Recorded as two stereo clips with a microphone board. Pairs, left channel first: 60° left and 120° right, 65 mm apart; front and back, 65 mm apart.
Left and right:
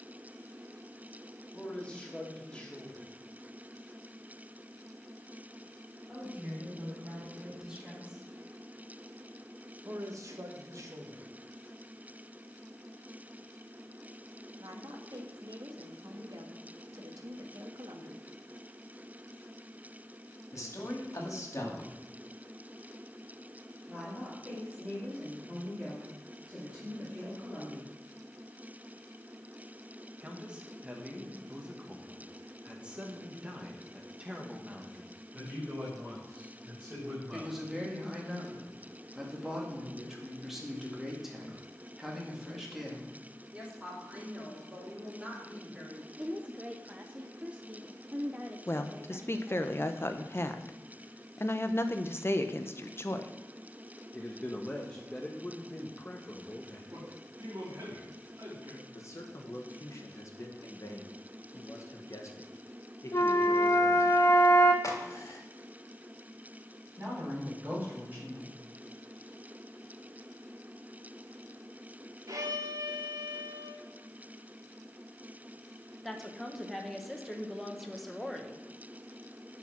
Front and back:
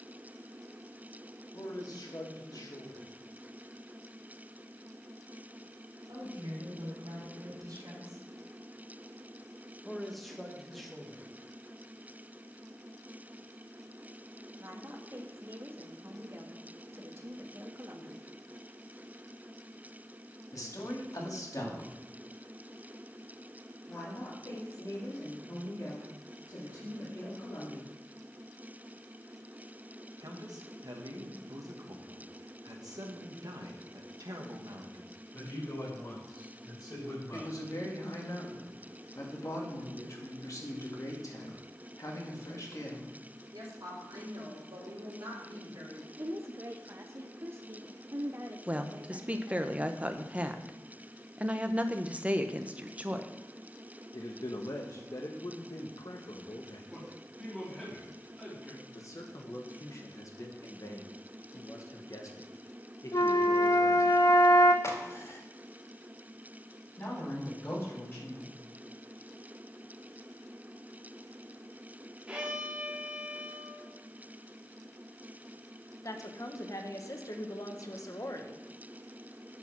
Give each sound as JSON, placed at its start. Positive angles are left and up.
{"t": 1.5, "sound": "a man speaking", "azimuth_deg": -10, "distance_m": 2.5}
{"t": 6.1, "sound": "a woman speaking", "azimuth_deg": 165, "distance_m": 4.0}
{"t": 9.8, "sound": "a man speaking", "azimuth_deg": -90, "distance_m": 1.5}
{"t": 14.6, "sound": "a woman speaking", "azimuth_deg": -130, "distance_m": 1.4}
{"t": 20.5, "sound": "a man speaking", "azimuth_deg": 30, "distance_m": 2.0}
{"t": 23.9, "sound": "a woman speaking", "azimuth_deg": -35, "distance_m": 2.5}
{"t": 30.2, "sound": "a man speaking", "azimuth_deg": 170, "distance_m": 1.6}
{"t": 35.3, "sound": "a man speaking", "azimuth_deg": -45, "distance_m": 4.5}
{"t": 37.3, "sound": "a man speaking", "azimuth_deg": -35, "distance_m": 2.0}
{"t": 43.5, "sound": "a woman speaking", "azimuth_deg": 165, "distance_m": 4.0}
{"t": 46.2, "sound": "a woman speaking", "azimuth_deg": -175, "distance_m": 0.7}
{"t": 48.7, "sound": "a woman speaking", "azimuth_deg": 110, "distance_m": 0.7}
{"t": 54.1, "sound": "a man speaking", "azimuth_deg": -10, "distance_m": 0.9}
{"t": 56.9, "sound": "a man speaking", "azimuth_deg": -90, "distance_m": 3.5}
{"t": 58.9, "sound": "a man speaking", "azimuth_deg": 30, "distance_m": 1.4}
{"t": 63.1, "sound": "a flute", "azimuth_deg": 20, "distance_m": 0.9}
{"t": 64.8, "sound": "a crack", "azimuth_deg": 35, "distance_m": 1.8}
{"t": 67.0, "sound": "a woman speaking", "azimuth_deg": -55, "distance_m": 5.5}
{"t": 72.3, "sound": "a violin", "azimuth_deg": -105, "distance_m": 1.5}
{"t": 76.0, "sound": "a woman speaking", "azimuth_deg": -30, "distance_m": 1.3}